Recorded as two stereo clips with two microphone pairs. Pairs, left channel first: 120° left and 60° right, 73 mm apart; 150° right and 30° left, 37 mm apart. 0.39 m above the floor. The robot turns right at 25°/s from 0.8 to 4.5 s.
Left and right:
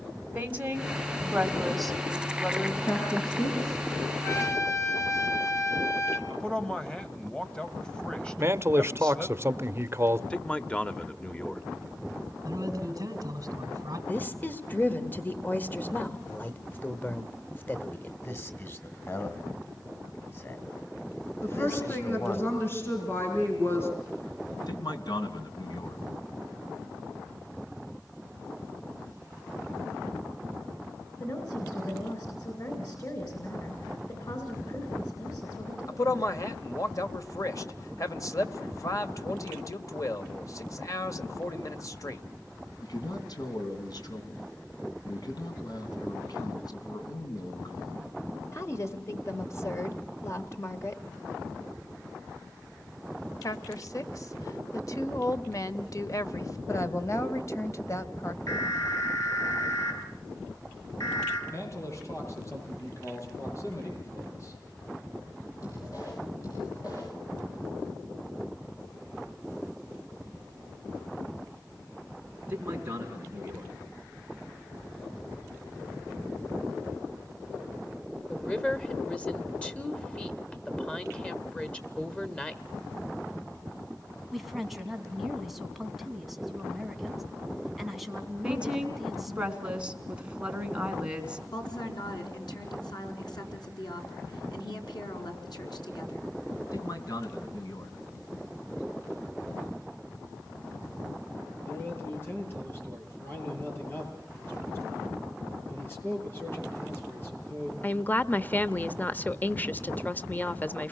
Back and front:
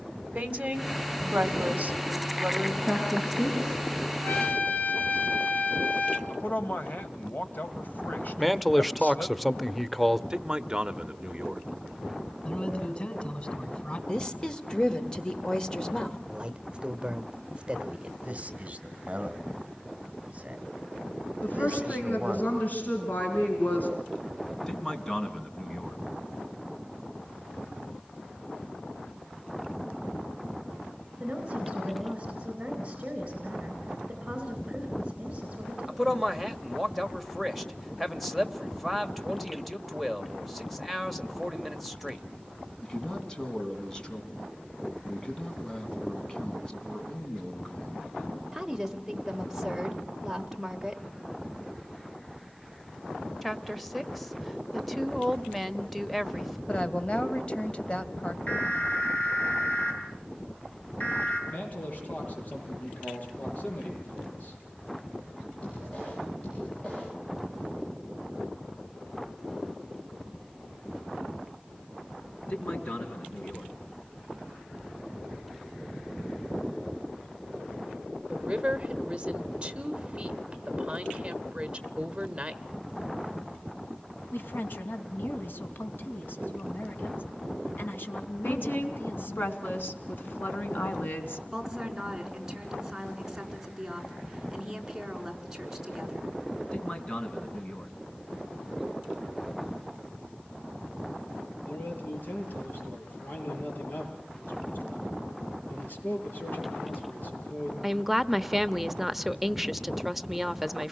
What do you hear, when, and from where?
0.3 s a woman speaking: 5° left, 3 m; by 2.7 s 50° left, 3 m
2.8 s a woman speaking: 110° left, 6.5 m; by 3.8 s 135° left, 6.5 m
4.2 s a trumpet: 155° left, 2.5 m; by 6.2 s 165° left, 2.5 m
6.3 s a man speaking: 165° right, 2 m
8.4 s a man speaking: 60° right, 0.9 m
10.3 s a man speaking: 65° left, 0.8 m
12.4 s a man speaking: 100° right, 4.5 m
14.1 s a woman speaking: 160° left, 1.6 m
16.3 s a man speaking: 75° left, 1.5 m
18.2 s a man speaking: 70° left, 2.5 m
21.4 s a woman speaking: 175° left, 5.5 m
24.7 s a man speaking: 135° left, 3.5 m
31.2 s a woman speaking: 90° left, 4 m
35.9 s a man speaking: 120° left, 1.9 m
42.8 s a man speaking: 140° left, 3.5 m
48.5 s a woman speaking: 105° left, 1.4 m
53.4 s a woman speaking: 120° left, 1.2 m
56.7 s a woman speaking: 155° left, 2.5 m
58.5 s an alarm: 160° left, 8 m
61.5 s a man speaking: 165° left, 10 m
65.6 s a man speaking: 155° left, 9.5 m
72.5 s a man speaking: 125° right, 4 m
78.3 s a woman speaking: 55° left, 1.2 m
84.3 s a woman speaking: 150° right, 2.5 m
88.4 s a woman speaking: 135° right, 3 m
91.5 s a woman speaking: 105° left, 4.5 m
96.7 s a man speaking: 150° left, 3 m
101.7 s a man speaking: straight behind, 8 m
107.8 s a woman speaking: 105° left, 0.8 m